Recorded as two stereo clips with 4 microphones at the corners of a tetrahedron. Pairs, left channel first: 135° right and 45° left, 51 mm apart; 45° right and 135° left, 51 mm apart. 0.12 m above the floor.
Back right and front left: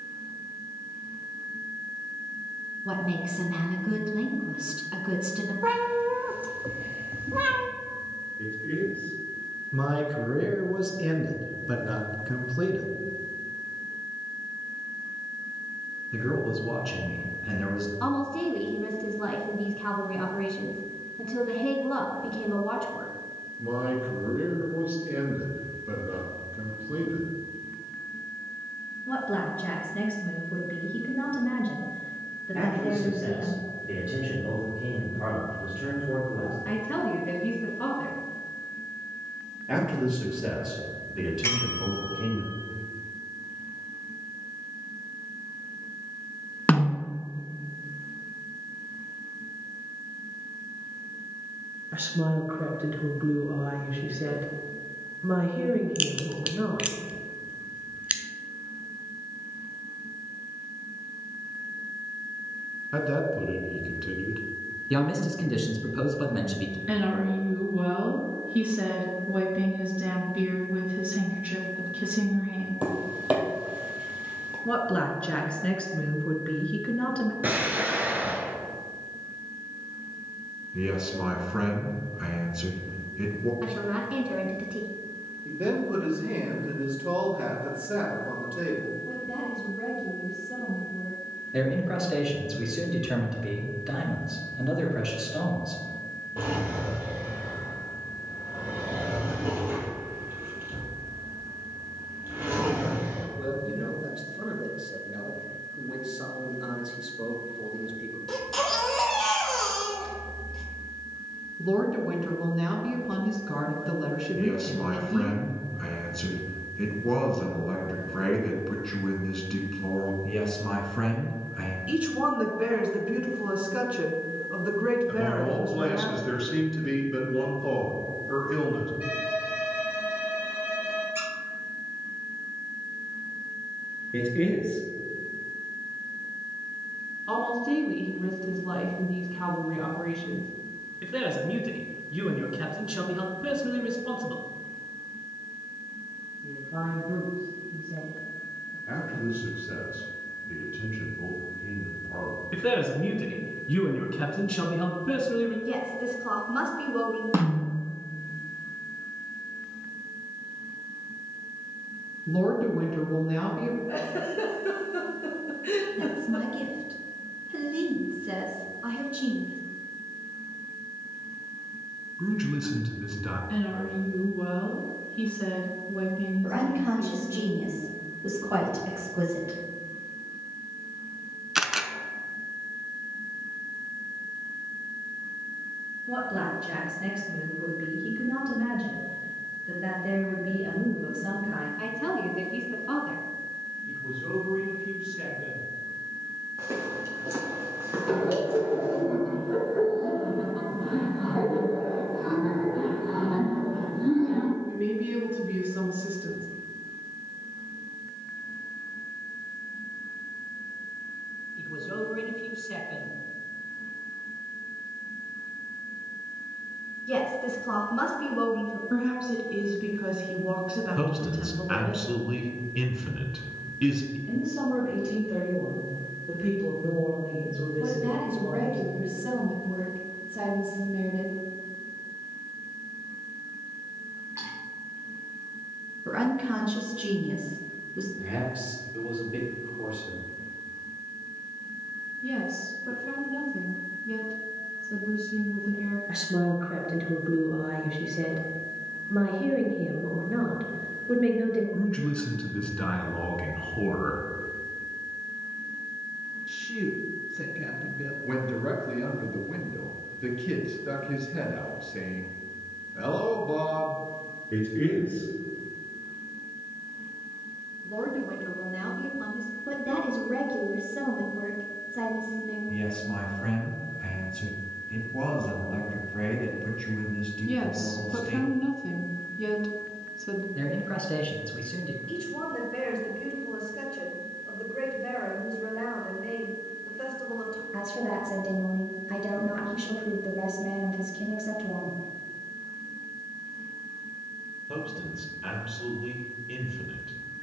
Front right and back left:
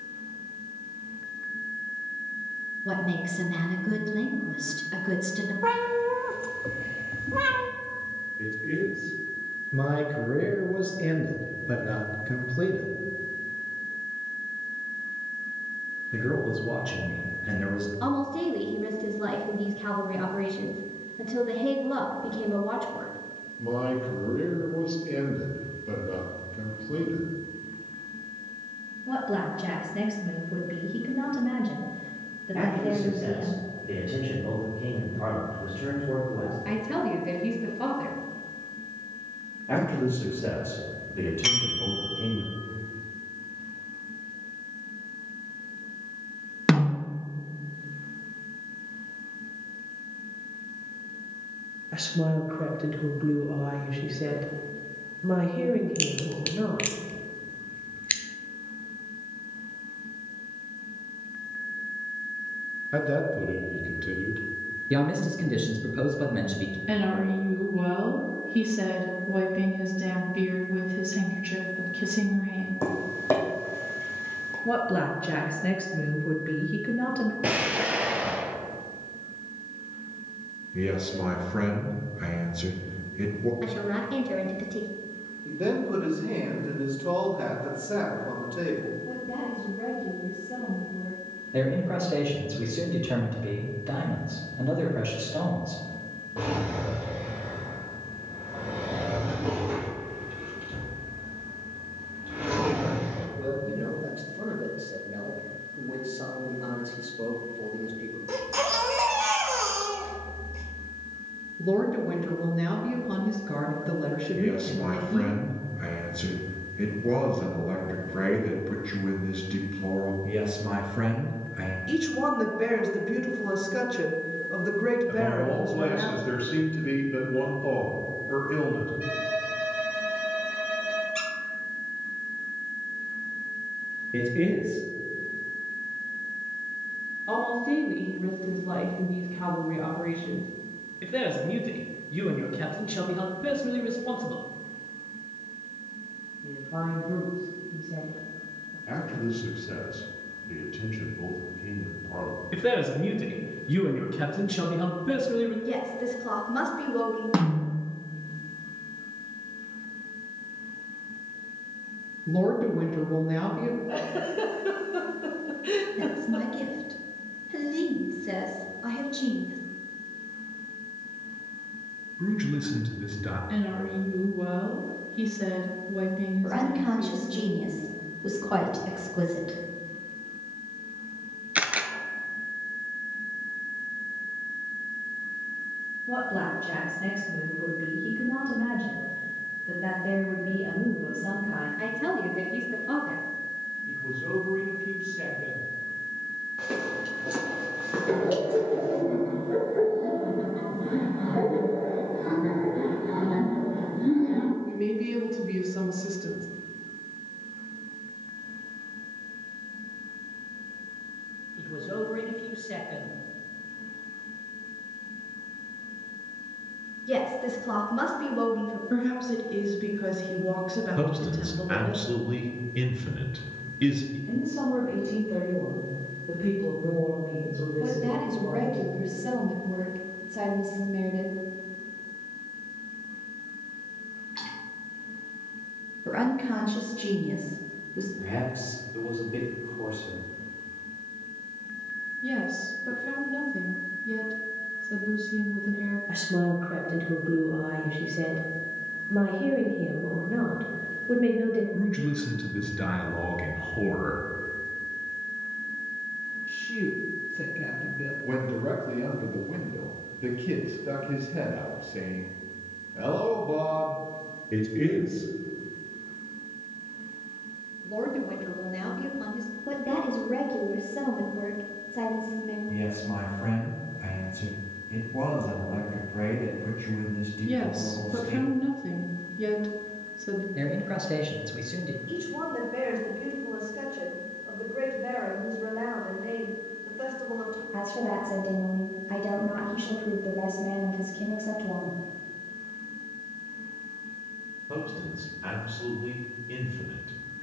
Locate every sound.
2.9 s a woman speaking: 20° left, 1.4 m
5.6 s a cat meowing: 95° left, 0.9 m
8.4 s a man speaking: 115° right, 2.0 m
9.7 s a man speaking: 25° right, 1.1 m
16.1 s a man speaking: 120° left, 1.2 m
18.0 s a woman speaking: 100° right, 1.1 m
23.6 s a man speaking: 15° left, 2 m
29.1 s a woman speaking: 175° right, 1.9 m
32.5 s a man speaking: 95° left, 3 m
36.6 s a woman speaking: 150° right, 1.7 m
39.7 s a man speaking: 30° right, 3 m
41.4 s a bell: 145° right, 1.5 m
46.7 s a snare drum: 115° right, 0.8 m
51.9 s a woman speaking: 60° left, 1.5 m
56.0 s a crack: 5° right, 0.5 m
62.9 s a man speaking: 115° left, 1.1 m
64.9 s a man speaking: 145° left, 1.1 m
66.9 s a woman speaking: 95° left, 2.0 m
72.8 s tapping: 15° right, 1.7 m
74.7 s a woman speaking: 80° right, 1.3 m
77.4 s an explosion: 85° left, 1.0 m
80.7 s a man speaking: 95° left, 1.4 m
83.6 s a woman speaking: 45° left, 1.1 m
85.5 s a man speaking: 90° left, 3 m
89.0 s a woman speaking: 45° right, 2.5 m
91.5 s a man speaking: 120° left, 2.5 m
96.4 s a drawer: 85° left, 2.5 m
103.4 s a man speaking: 115° left, 2 m
108.3 s a baby crying: 145° left, 1.9 m
111.6 s a woman speaking: 20° right, 1.5 m
114.3 s a man speaking: 65° right, 1.5 m
120.2 s a man speaking: 165° left, 1.1 m
121.9 s a woman speaking: 60° left, 1.4 m
125.1 s a man speaking: 40° right, 2 m
129.0 s a violin: 95° left, 3 m
131.2 s a squeak: 30° left, 1.3 m
134.1 s a man speaking: 170° left, 1.9 m
137.3 s a woman speaking: 60° right, 1.3 m
141.0 s a man speaking: 10° right, 1.3 m
146.4 s a woman speaking: 45° left, 2 m
148.9 s a man speaking: 40° left, 2.5 m
152.5 s a man speaking: 100° right, 1.1 m
155.7 s a woman speaking: 20° left, 1.3 m
157.3 s a snare drum: 70° left, 1.9 m
162.3 s a woman speaking: 80° right, 1.2 m
163.9 s a giggle: 95° right, 1.2 m
166.0 s a woman speaking: 20° left, 1.6 m
172.2 s a man speaking: 105° left, 1.1 m
173.5 s a woman speaking: 120° right, 1.4 m
176.4 s a woman speaking: 65° left, 2.5 m
181.6 s a camera shutter: 120° left, 0.5 m
186.1 s a woman speaking: 20° right, 2.5 m
191.8 s a woman speaking: 175° left, 1.1 m
193.9 s a man speaking: 95° left, 1.9 m
196.6 s footsteps: 60° left, 3 m; by 199.0 s 85° left, 3.5 m
198.1 s laughter: 55° right, 1.1 m
204.7 s a woman speaking: 65° left, 1.9 m
211.6 s a man speaking: 45° right, 1.5 m
217.1 s a woman speaking: 155° right, 1.4 m
218.9 s a woman speaking: 55° left, 1.1 m
221.0 s a man speaking: 105° left, 1.2 m
224.3 s a woman speaking: 20° right, 3 m
227.8 s a woman speaking: 70° left, 2.5 m
234.3 s a splash: 35° left, 3 m
236.1 s a woman speaking: 5° right, 1.5 m
238.2 s a man speaking: 10° right, 3.5 m
242.2 s a woman speaking: 95° right, 1.5 m
246.1 s a woman speaking: 120° left, 2 m
251.7 s a man speaking: 95° right, 1.2 m
256.5 s a woman speaking: 35° right, 1.7 m
258.2 s a man speaking: 150° left, 1.7 m
264.5 s a man speaking: 125° right, 2 m
267.8 s a woman speaking: 25° left, 1.5 m
269.7 s a woman speaking: 5° right, 1.5 m
272.7 s a man speaking: 60° right, 3 m
277.5 s a woman speaking: 155° left, 1.1 m
280.6 s a man speaking: 175° right, 1.3 m
282.1 s a woman speaking: 155° left, 2.5 m
287.7 s a woman speaking: 25° right, 1.9 m
294.7 s a man speaking: 125° left, 2.5 m